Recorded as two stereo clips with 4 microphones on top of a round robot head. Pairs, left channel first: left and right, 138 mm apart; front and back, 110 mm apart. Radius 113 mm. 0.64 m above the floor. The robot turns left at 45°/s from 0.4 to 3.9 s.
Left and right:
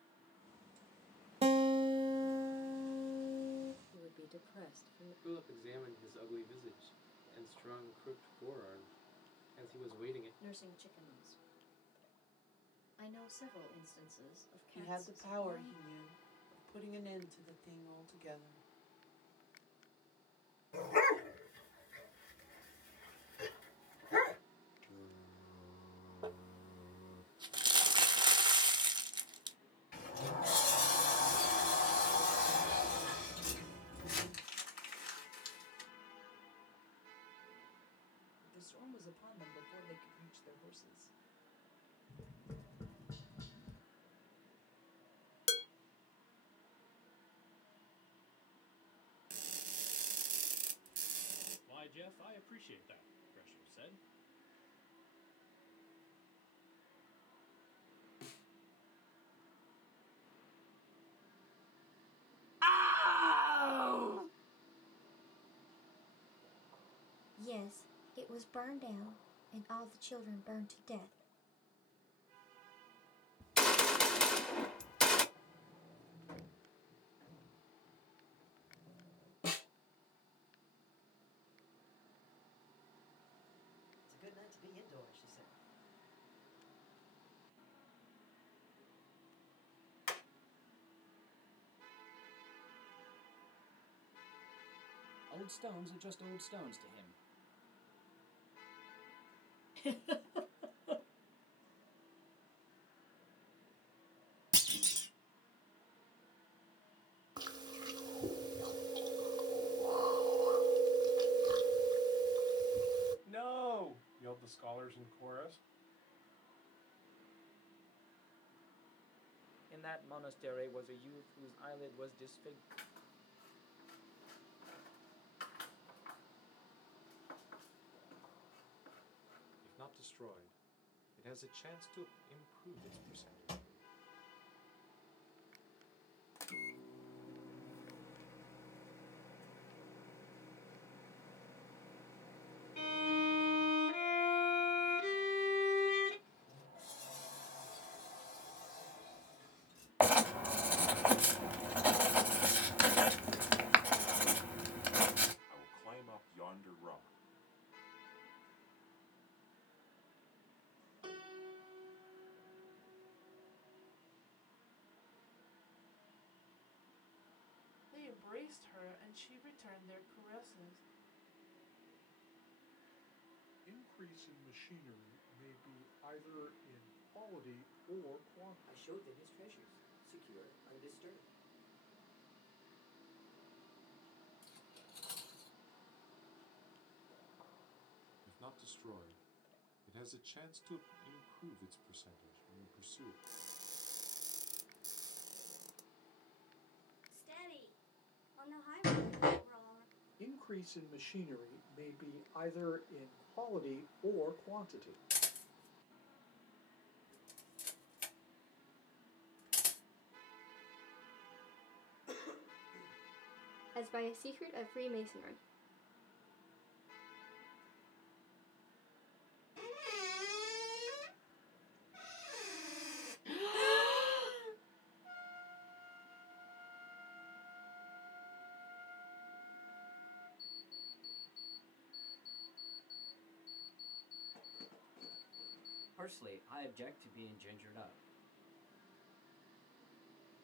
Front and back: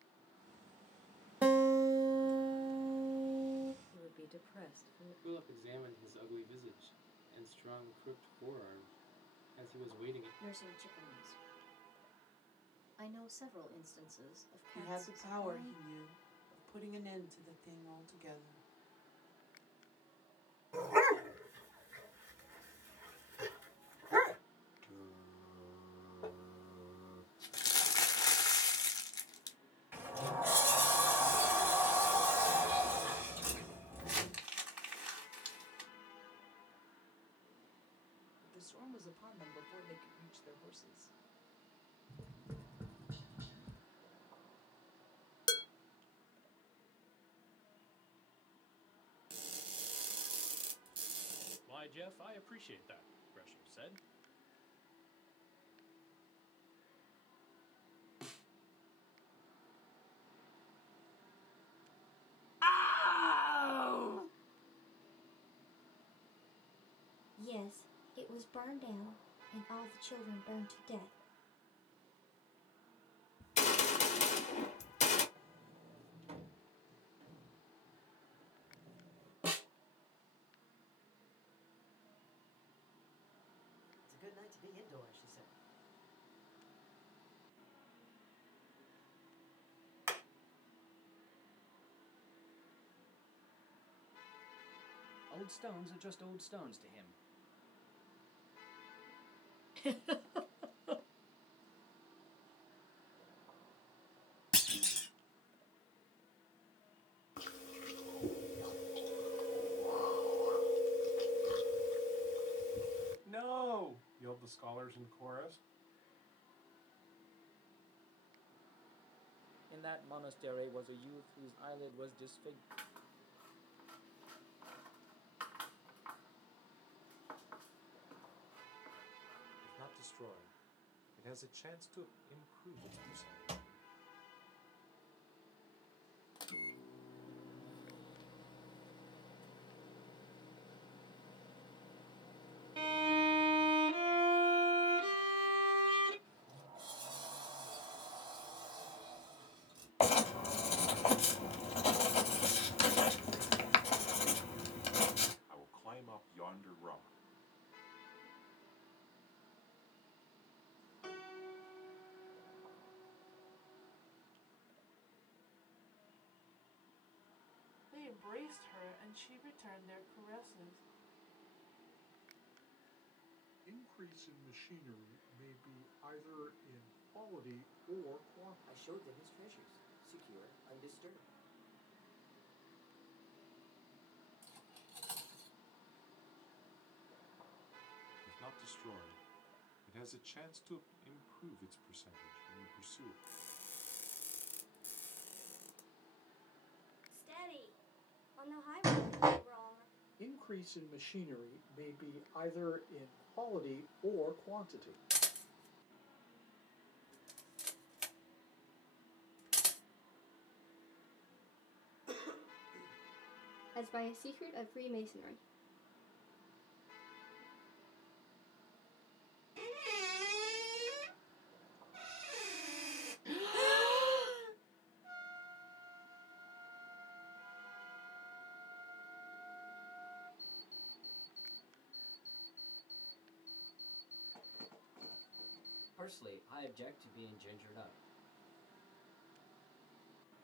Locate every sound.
1.4 s a guitar: 110° right, 0.7 m; by 3.7 s 145° left, 0.7 m
3.9 s a woman speaking: 65° left, 1.2 m
5.2 s a man speaking: 175° left, 1.5 m
10.4 s a woman speaking: 125° left, 2 m
14.8 s a woman speaking: 115° left, 2 m
20.7 s a dog barking: 110° left, 2 m
24.8 s singing: 110° left, 2.5 m
26.2 s crumpling: 45° right, 0.8 m
29.9 s a sliding door: 110° left, 1.5 m
34.0 s crumpling: 100° left, 2 m
38.4 s a woman speaking: 95° left, 1.6 m
42.1 s tapping: 135° left, 1.1 m
45.5 s dishes clattering: 50° left, 0.9 m
49.3 s crushing: 130° right, 0.5 m
51.7 s a man speaking: 85° left, 1.1 m
58.2 s a snare drum: 95° left, 0.6 m
62.6 s a scream: 35° right, 0.6 m
67.4 s a woman speaking: 25° left, 1.3 m
73.4 s a gunshot: 5° left, 0.9 m
75.3 s a sliding door: 160° left, 1.0 m
79.4 s a snare drum: 105° left, 1.8 m
84.0 s a man speaking: 110° left, 2.5 m
90.1 s hammering: 110° left, 2.5 m
95.3 s a man speaking: 100° right, 0.7 m
99.8 s a giggle: 95° left, 1.1 m
104.5 s a clunk: 80° right, 1.1 m
107.4 s chewing: 35° right, 0.6 m
113.2 s a man speaking: 115° left, 2 m
119.7 s a man speaking: 170° left, 0.7 m
122.7 s scissors: 105° left, 1.7 m
129.6 s a man speaking: 160° left, 1.0 m
132.8 s a drawer: 150° left, 0.9 m
136.3 s a microwave: 25° left, 0.6 m
142.8 s a violin: 145° left, 0.8 m
146.2 s a sliding door: 135° left, 0.8 m
150.0 s writing: 10° right, 1.0 m
155.5 s a man speaking: 70° left, 1.4 m
161.0 s a piano: 80° right, 1.1 m
167.9 s a woman speaking: 110° left, 2.5 m
173.7 s a man speaking: 115° left, 2.5 m
178.7 s a man speaking: 120° left, 1.7 m
184.4 s cutlery clinking: 110° left, 2.5 m
188.3 s a man speaking: 80° right, 1.1 m
193.2 s crushing: 55° right, 0.6 m
197.1 s a woman speaking: 105° left, 2 m
198.8 s a rattle: 120° left, 1.0 m
200.2 s a man speaking: 55° left, 1.6 m
205.1 s a camera shutter: 95° left, 1.6 m
212.1 s a cough: 140° left, 1.7 m
213.8 s a woman speaking: 10° right, 1.1 m
219.6 s a squeak: 150° left, 1.8 m
223.2 s a gasp: 120° left, 1.9 m
225.0 s a trumpet: 120° left, 1.4 m
230.4 s an alarm clock: 110° left, 2.5 m
236.0 s a man speaking: 25° right, 1.3 m